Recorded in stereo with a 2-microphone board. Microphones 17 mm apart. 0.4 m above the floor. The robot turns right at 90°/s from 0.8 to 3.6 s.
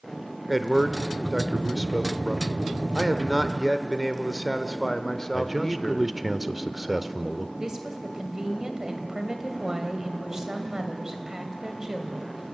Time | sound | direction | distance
0.5 | a man speaking | 5° right (ahead or behind) | 0.9 m
5.3 | a man speaking | 5° right (ahead or behind) | 0.8 m
7.6 | a woman speaking | 40° right (ahead or behind) | 2 m